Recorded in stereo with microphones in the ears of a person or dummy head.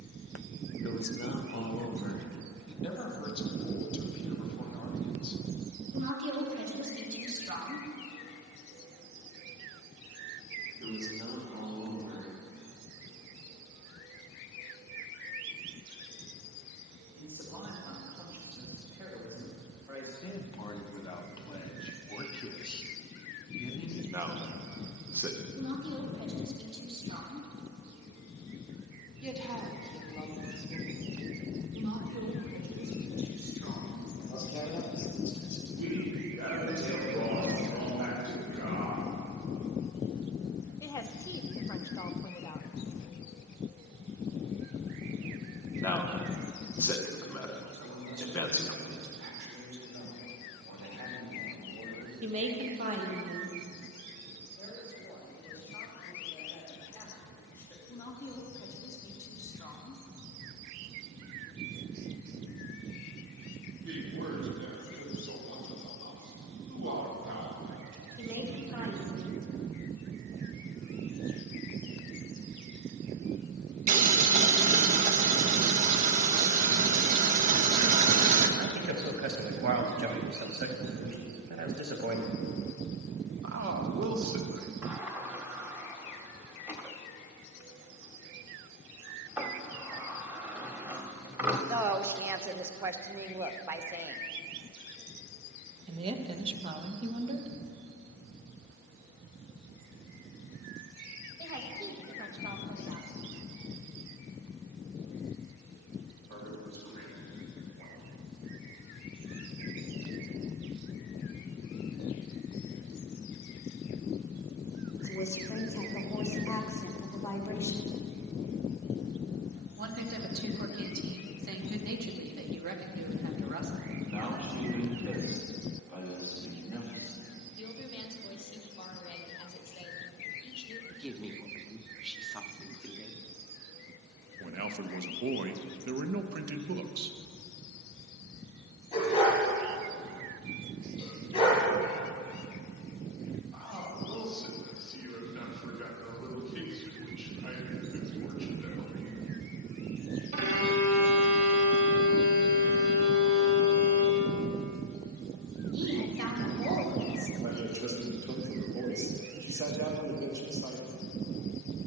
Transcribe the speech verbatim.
Though it's not all over. It never hurts a fool to appear before an audience. Will not the old prejudice be too strong? Though it's not all over. The sublime unconsciousness of heroism rides in parted without pledge or choice. Giving? Now, sit. Will not the old prejudice be too strong? Yet how can love this woman? Will not the old prejudice be too strong? I must carry out this business. We gather till dawn and come back to God. It has teeth, the French doll pointed out. Now, sit to the matter. Advance now. You may confide in me. Will not the old prejudice be too strong? These words are never so much as a lot. Who art thou? You may confide in me. Wild jumping to some second conclusion. That is disappointing. Ah, Wilson. So she answered his questioning look by saying, "Can they have finished plowing?" he wondered. They had teeth, the French doll pointed out. His friends have the hoarse accent of the vibration. One picked up a two corky teeth, saying good-naturedly that he reckoned they would have to rustle. Now she was pissed by the sweet notes. The older man's voice seemed far away as it said, "Each year forgive me, woman," she softly pleaded. When Alfred was a boy, there were no printed books. She sat down on the bench beside him.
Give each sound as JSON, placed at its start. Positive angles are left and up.
{"t": 0.8, "sound": "a man speaking", "side_deg": 60, "distance_m": 0.9}
{"t": 2.7, "sound": "a man speaking", "side_deg": 30, "distance_m": 2.0}
{"t": 5.9, "sound": "a woman speaking", "side_deg": -50, "distance_m": 3.0}
{"t": 10.8, "sound": "a man speaking", "side_deg": -20, "distance_m": 4.0}
{"t": 17.1, "sound": "a man speaking", "side_deg": -15, "distance_m": 1.9}
{"t": 20.2, "sound": "a man speaking", "side_deg": 30, "distance_m": 0.8}
{"t": 24.1, "sound": "a man speaking", "side_deg": -15, "distance_m": 0.8}
{"t": 25.6, "sound": "a woman speaking", "side_deg": -30, "distance_m": 3.0}
{"t": 29.2, "sound": "a woman speaking", "side_deg": -5, "distance_m": 2.5}
{"t": 31.7, "sound": "a woman speaking", "side_deg": -85, "distance_m": 1.2}
{"t": 34.2, "sound": "a man speaking", "side_deg": 30, "distance_m": 4.5}
{"t": 35.7, "sound": "a man speaking", "side_deg": -50, "distance_m": 4.0}
{"t": 40.8, "sound": "a woman speaking", "side_deg": 20, "distance_m": 0.5}
{"t": 45.8, "sound": "a man speaking", "side_deg": 10, "distance_m": 1.3}
{"t": 47.7, "sound": "a man speaking", "side_deg": -60, "distance_m": 3.0}
{"t": 52.2, "sound": "a woman speaking", "side_deg": -45, "distance_m": 1.6}
{"t": 54.6, "sound": "a man speaking", "side_deg": 10, "distance_m": 4.0}
{"t": 57.9, "sound": "a woman speaking", "side_deg": 20, "distance_m": 1.0}
{"t": 63.8, "sound": "a man speaking", "side_deg": -70, "distance_m": 3.0}
{"t": 68.1, "sound": "a woman speaking", "side_deg": -15, "distance_m": 1.8}
{"t": 73.9, "sound": "boiling", "side_deg": -45, "distance_m": 0.8}
{"t": 78.6, "sound": "a man speaking", "side_deg": -60, "distance_m": 1.1}
{"t": 83.4, "sound": "a man speaking", "side_deg": -80, "distance_m": 1.1}
{"t": 84.8, "sound": "a sliding door", "side_deg": -5, "distance_m": 0.8}
{"t": 91.7, "sound": "a woman speaking", "side_deg": -15, "distance_m": 0.7}
{"t": 95.9, "sound": "a woman speaking", "side_deg": -35, "distance_m": 0.9}
{"t": 101.4, "sound": "a woman speaking", "side_deg": -20, "distance_m": 1.8}
{"t": 106.3, "sound": "a man speaking", "side_deg": -55, "distance_m": 4.0}
{"t": 115.0, "sound": "a woman speaking", "side_deg": 15, "distance_m": 1.1}
{"t": 119.8, "sound": "a woman speaking", "side_deg": -55, "distance_m": 1.3}
{"t": 124.1, "sound": "a man speaking", "side_deg": -10, "distance_m": 2.5}
{"t": 127.6, "sound": "a woman speaking", "side_deg": 35, "distance_m": 1.2}
{"t": 130.9, "sound": "a woman speaking", "side_deg": -5, "distance_m": 0.5}
{"t": 134.4, "sound": "a man speaking", "side_deg": -55, "distance_m": 0.8}
{"t": 138.9, "sound": "a dog barking", "side_deg": 30, "distance_m": 3.5}
{"t": 143.5, "sound": "a man speaking", "side_deg": -5, "distance_m": 3.5}
{"t": 150.3, "sound": "a violin", "side_deg": -45, "distance_m": 2.0}
{"t": 155.7, "sound": "a woman speaking", "side_deg": -60, "distance_m": 2.5}
{"t": 157.4, "sound": "a man speaking", "side_deg": -20, "distance_m": 2.5}